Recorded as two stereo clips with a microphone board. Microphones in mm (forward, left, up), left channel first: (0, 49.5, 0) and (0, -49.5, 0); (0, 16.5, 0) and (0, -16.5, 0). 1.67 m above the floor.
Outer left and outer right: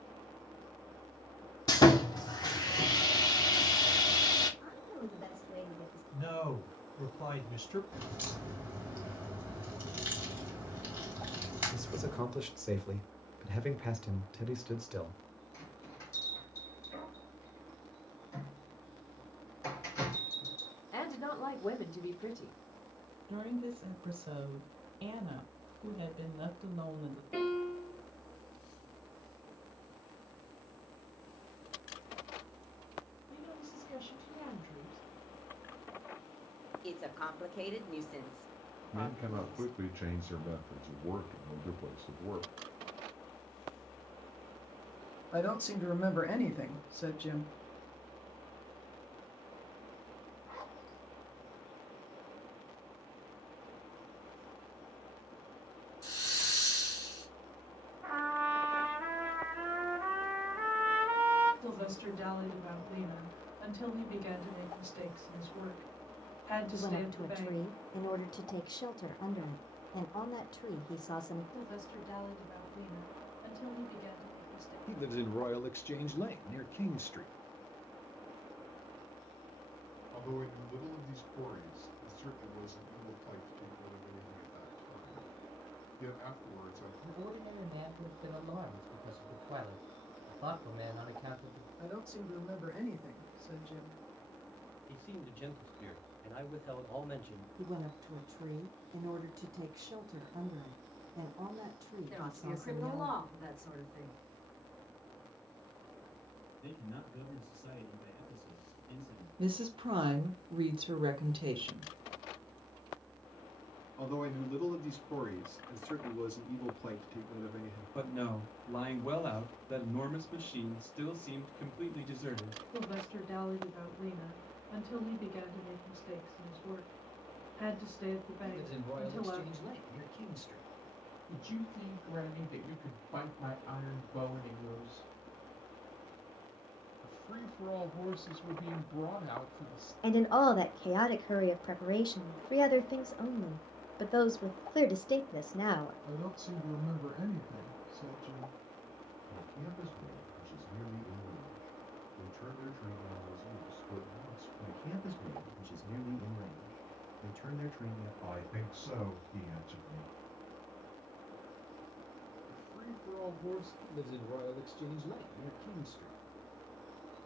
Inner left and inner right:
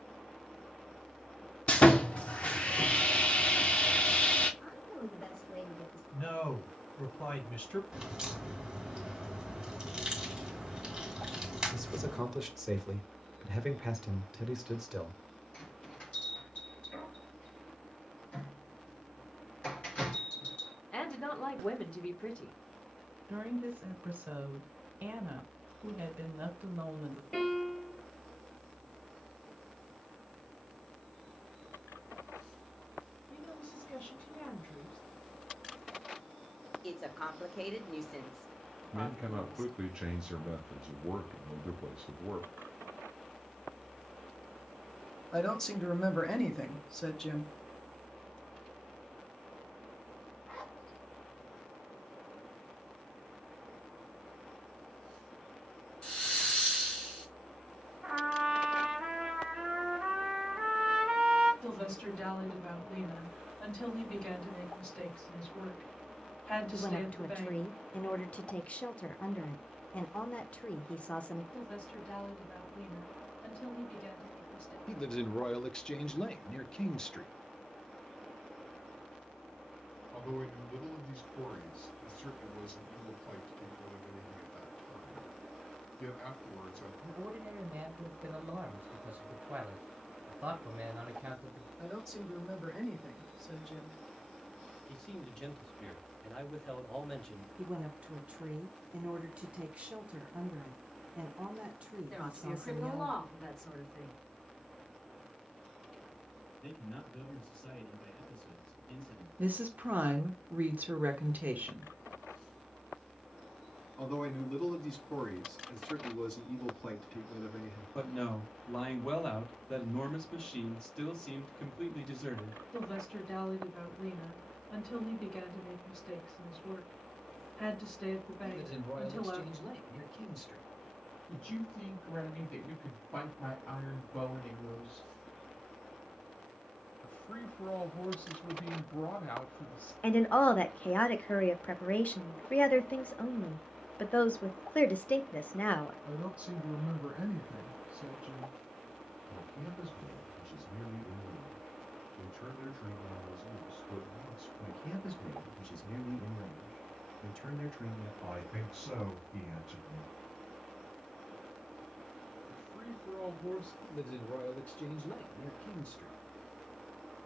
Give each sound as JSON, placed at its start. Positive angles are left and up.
{"t": 1.7, "sound": "sawing", "side_deg": 40, "distance_m": 0.7}
{"t": 4.6, "sound": "a woman speaking", "side_deg": 20, "distance_m": 3.5}
{"t": 6.1, "sound": "a man speaking", "side_deg": 40, "distance_m": 1.6}
{"t": 7.9, "sound": "a crack", "side_deg": -20, "distance_m": 1.5}
{"t": 11.7, "sound": "a man speaking", "side_deg": -5, "distance_m": 1.0}
{"t": 15.5, "sound": "a bell", "side_deg": 30, "distance_m": 3.0}
{"t": 20.9, "sound": "a woman speaking", "side_deg": 30, "distance_m": 1.1}
{"t": 23.3, "sound": "a woman speaking", "side_deg": -65, "distance_m": 1.3}
{"t": 27.3, "sound": "a piano", "side_deg": 10, "distance_m": 2.5}
{"t": 33.3, "sound": "a woman speaking", "side_deg": 40, "distance_m": 2.0}
{"t": 36.8, "sound": "a woman speaking", "side_deg": 5, "distance_m": 0.9}
{"t": 38.9, "sound": "a man speaking", "side_deg": -25, "distance_m": 0.6}
{"t": 45.3, "sound": "a woman speaking", "side_deg": 20, "distance_m": 1.0}
{"t": 50.5, "sound": "a zipper", "side_deg": 35, "distance_m": 2.0}
{"t": 56.0, "sound": "a hiss", "side_deg": 35, "distance_m": 2.0}
{"t": 58.0, "sound": "a trumpet", "side_deg": -15, "distance_m": 0.9}
{"t": 61.6, "sound": "a woman speaking", "side_deg": 25, "distance_m": 2.5}
{"t": 66.7, "sound": "a woman speaking", "side_deg": 45, "distance_m": 0.6}
{"t": 71.5, "sound": "a woman speaking", "side_deg": 35, "distance_m": 2.0}
{"t": 74.9, "sound": "a man speaking", "side_deg": 25, "distance_m": 0.5}
{"t": 80.1, "sound": "a man speaking", "side_deg": 30, "distance_m": 2.5}
{"t": 87.0, "sound": "a man speaking", "side_deg": -60, "distance_m": 1.3}
{"t": 91.8, "sound": "a woman speaking", "side_deg": 10, "distance_m": 1.8}
{"t": 94.9, "sound": "a man speaking", "side_deg": 15, "distance_m": 1.2}
{"t": 97.6, "sound": "a woman speaking", "side_deg": -40, "distance_m": 0.8}
{"t": 102.1, "sound": "a woman speaking", "side_deg": 10, "distance_m": 3.0}
{"t": 106.6, "sound": "a man speaking", "side_deg": 30, "distance_m": 3.5}
{"t": 109.4, "sound": "a woman speaking", "side_deg": -55, "distance_m": 0.9}
{"t": 114.0, "sound": "a man speaking", "side_deg": 25, "distance_m": 4.0}
{"t": 118.0, "sound": "a man speaking", "side_deg": 15, "distance_m": 1.4}
{"t": 122.7, "sound": "a woman speaking", "side_deg": 20, "distance_m": 3.5}
{"t": 128.4, "sound": "a man speaking", "side_deg": 5, "distance_m": 1.6}
{"t": 131.3, "sound": "a man speaking", "side_deg": 30, "distance_m": 2.5}
{"t": 137.0, "sound": "a woman speaking", "side_deg": 55, "distance_m": 0.9}
{"t": 140.0, "sound": "a woman speaking", "side_deg": 45, "distance_m": 0.6}
{"t": 146.1, "sound": "a woman speaking", "side_deg": -45, "distance_m": 1.0}
{"t": 149.3, "sound": "a man speaking", "side_deg": 20, "distance_m": 1.4}
{"t": 154.6, "sound": "a man speaking", "side_deg": 20, "distance_m": 1.5}
{"t": 158.2, "sound": "a man speaking", "side_deg": 0, "distance_m": 1.8}
{"t": 162.5, "sound": "a woman speaking", "side_deg": 35, "distance_m": 2.5}
{"t": 163.8, "sound": "a man speaking", "side_deg": 45, "distance_m": 0.6}